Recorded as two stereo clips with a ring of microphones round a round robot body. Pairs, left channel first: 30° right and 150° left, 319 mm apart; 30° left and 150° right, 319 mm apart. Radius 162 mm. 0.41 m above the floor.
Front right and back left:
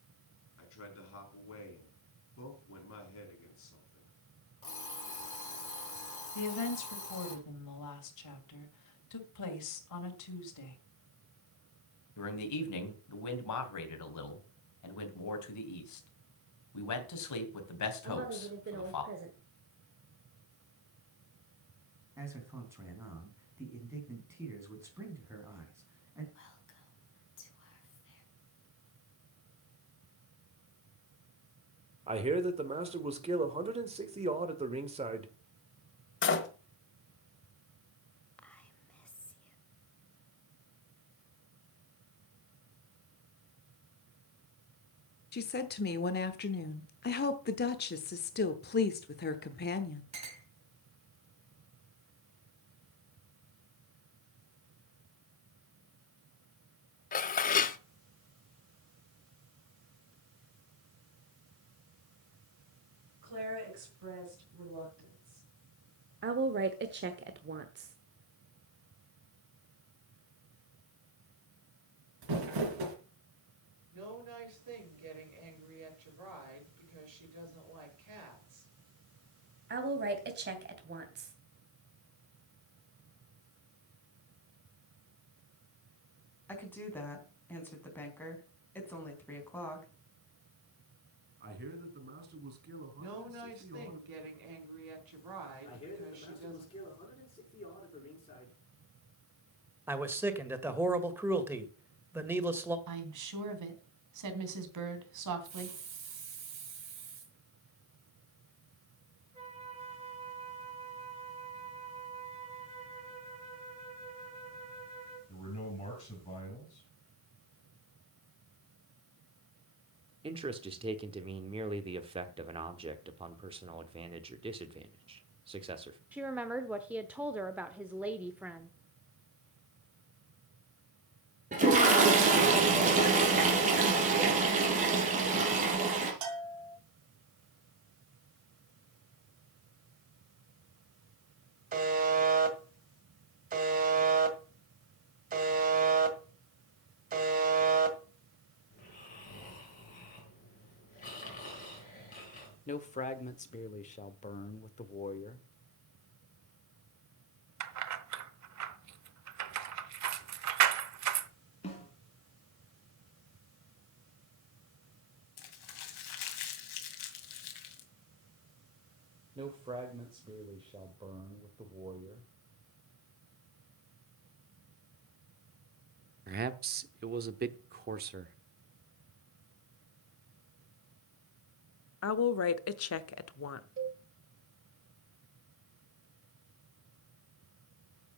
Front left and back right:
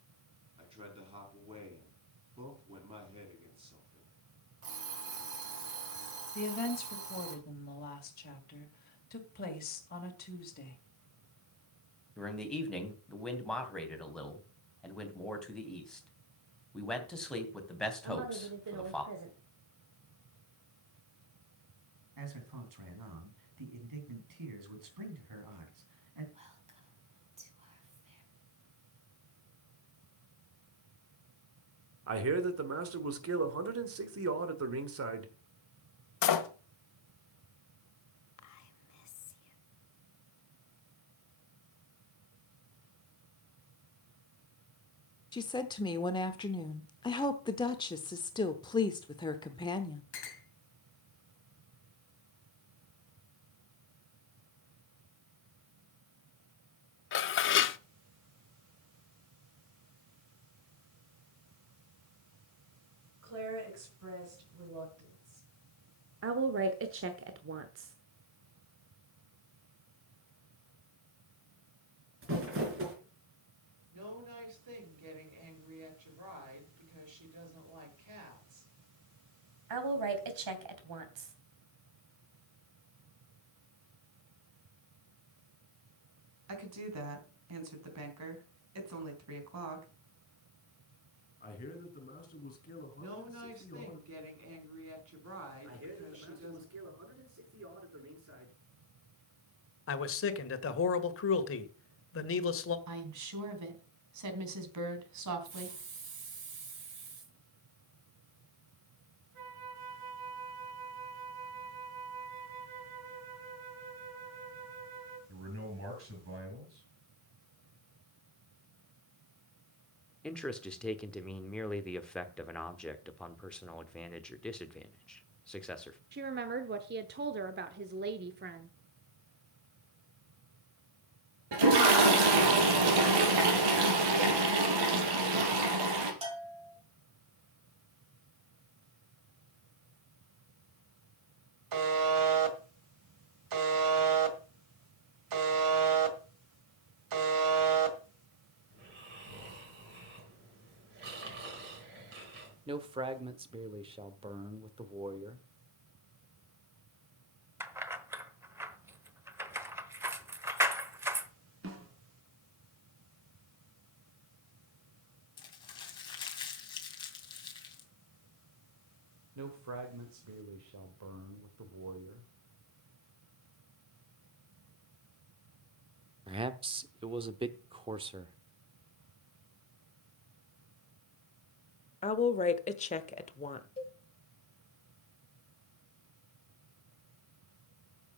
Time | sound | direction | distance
0.6 | a man speaking | 80° right | 5 m
4.6 | an alarm clock | 105° right | 6.5 m
6.3 | a woman speaking | 30° right | 2.5 m
12.2 | a man speaking | 60° right | 2.5 m
18.0 | a woman speaking | 165° right | 1.9 m
22.2 | a man speaking | 130° right | 3.5 m
26.4 | whispering | 80° right | 4.5 m
32.1 | a man speaking | 145° right | 1.8 m
36.2 | a door slam | 20° left | 1.4 m
38.4 | whispering | 55° left | 1.6 m
45.3 | a woman speaking | 35° right | 1.0 m
50.1 | a clink | 80° left | 2.5 m
57.1 | dishes clattering | 15° left | 0.7 m
63.2 | a woman speaking | 170° left | 5.5 m
66.2 | a woman speaking | 175° right | 1.1 m
72.2 | crumpling | 160° left | 4 m
73.9 | a woman speaking | straight behind | 6 m
79.7 | a woman speaking | 155° right | 3 m
86.5 | a woman speaking | 115° right | 3.5 m
91.4 | a man speaking | 95° left | 3.5 m
93.0 | a woman speaking | 165° left | 5 m
95.6 | a man speaking | 100° right | 6.5 m
99.9 | a man speaking | 70° left | 1.7 m
102.9 | a woman speaking | straight behind | 3 m
105.4 | a hiss | 170° right | 4.5 m
109.3 | a flute | 140° right | 2.5 m
115.3 | a man speaking | 100° right | 7 m
120.2 | a man speaking | 110° left | 1.1 m
126.1 | a woman speaking | 130° right | 0.9 m
131.5 | a toilet flushing | 145° right | 3.5 m
136.2 | a bell | 140° left | 4 m
141.7 | a buzzer | 150° right | 1.9 m
148.7 | snoring | 95° right | 6.5 m
152.7 | a man speaking | 85° right | 1.1 m
157.6 | keys jangling | 130° left | 1.0 m
161.6 | a snare drum | 100° right | 3 m
165.4 | crumpling | 45° right | 2 m
169.3 | a man speaking | 140° right | 1.5 m
176.3 | a man speaking | 155° left | 0.8 m
182.0 | a woman speaking | 30° right | 1.0 m
183.8 | a cowbell | 100° left | 3 m